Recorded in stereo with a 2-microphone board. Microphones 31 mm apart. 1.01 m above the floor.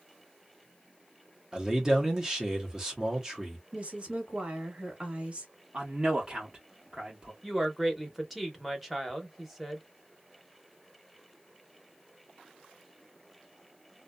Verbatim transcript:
I lay down in the shade of a small tree. Missus McGuire, her eyes. On no account, cried Puck. You are greatly fatigued, my child, he said.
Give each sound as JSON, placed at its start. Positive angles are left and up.
{"t": 1.5, "sound": "a man speaking", "side_deg": -25, "distance_m": 0.8}
{"t": 3.7, "sound": "a woman speaking", "side_deg": -40, "distance_m": 1.1}
{"t": 5.7, "sound": "a man speaking", "side_deg": -30, "distance_m": 1.2}
{"t": 7.4, "sound": "a woman speaking", "side_deg": -5, "distance_m": 0.8}